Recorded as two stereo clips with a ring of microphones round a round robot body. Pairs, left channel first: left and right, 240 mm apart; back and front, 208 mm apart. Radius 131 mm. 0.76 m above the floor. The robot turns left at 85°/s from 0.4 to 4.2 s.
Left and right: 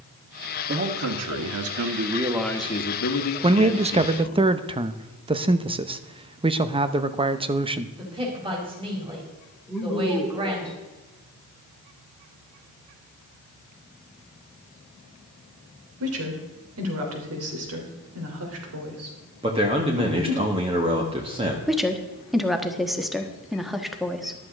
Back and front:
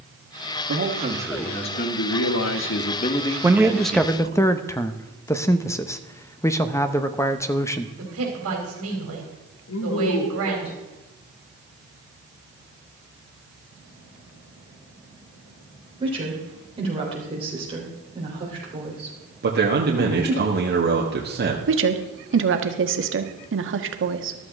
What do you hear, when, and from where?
0.7 s a man speaking: 35° right, 1.4 m; by 4.4 s 30° left, 1.4 m
3.4 s a man speaking: 60° right, 0.8 m; by 7.9 s 125° right, 0.8 m
8.0 s a man speaking: 20° right, 3.5 m
9.7 s a woman speaking: 175° left, 2.5 m
16.0 s a woman speaking: 70° right, 3.5 m
19.4 s a man speaking: 25° right, 1.5 m
21.7 s a woman speaking: straight ahead, 1.4 m